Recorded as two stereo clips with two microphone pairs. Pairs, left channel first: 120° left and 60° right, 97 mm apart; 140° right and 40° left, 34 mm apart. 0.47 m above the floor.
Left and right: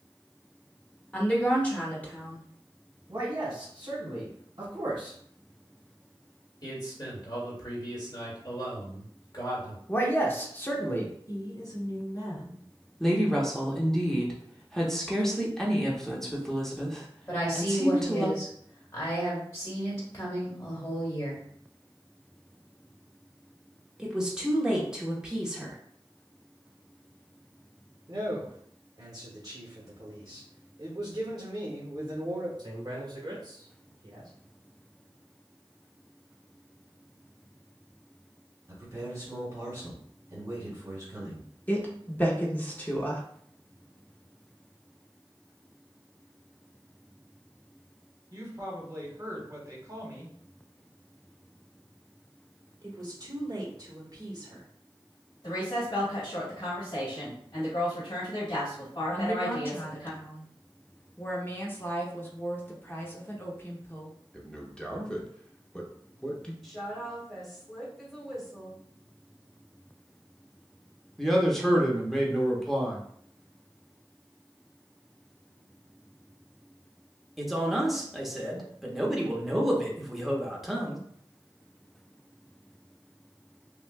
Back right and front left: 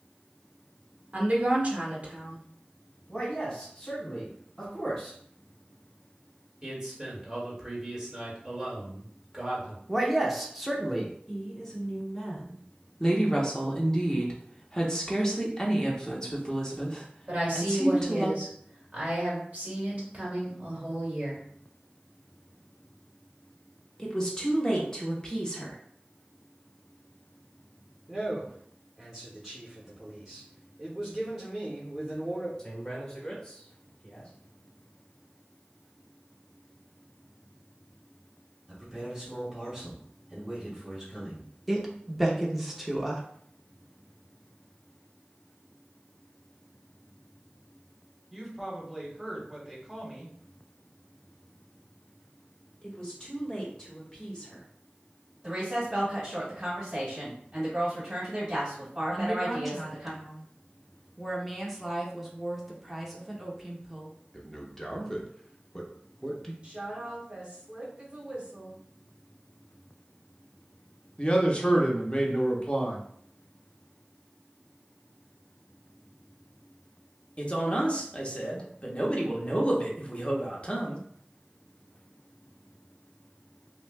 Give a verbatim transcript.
Underground Chinatown. Why, yes, certainly, of course. He had spent all the previous night alone. God. Why, yes, certainly. He is a new man. Lady Russell, indeed, had scarcely any influence with Elizabeth. But I see what it is. I have seen it coming a whole year. It was too late to appease her. No, answered the chief of the police. It was given to me with an order. Same brand of cigarettes? He asked. I prepared a small parcel and waited for his coming. It beckons to us. You've probably heard what they call me. It was too late to appease her. The recess bell cut short the conversation, and the girls returned to their desks with far better ideas than the company. Where a man's life was worth the price of an opium pill. I have no doubt of it, but what did... Shut off as slick as a whistle. The others heard him and made no reply. It's on us, I said, but nobody will know of it if we hold our tongue.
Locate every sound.
1.1 s a woman speaking: 55° left, 1.1 m
3.1 s a man speaking: 70° right, 2.0 m
6.6 s a man speaking: 110° left, 1.8 m
9.9 s a man speaking: 125° left, 0.7 m
11.3 s a woman speaking: 140° left, 1.5 m
13.0 s a woman speaking: 165° right, 0.9 m
17.3 s a woman speaking: 70° left, 2 m
24.0 s a woman speaking: 130° right, 1.0 m
28.1 s a man speaking: 50° right, 1.0 m
32.6 s a man speaking: 80° right, 1.5 m
38.7 s a man speaking: 40° right, 1.4 m
41.7 s a woman speaking: 120° left, 0.8 m
48.3 s a woman speaking: 45° right, 1.4 m
52.8 s a woman speaking: 80° right, 1.6 m
55.4 s a woman speaking: 85° left, 1.8 m
59.1 s a woman speaking: 125° left, 0.8 m
64.3 s a man speaking: 175° left, 0.7 m
66.6 s a woman speaking: 35° left, 1.5 m
71.2 s a man speaking: 160° right, 0.8 m
77.4 s a man speaking: 150° right, 0.8 m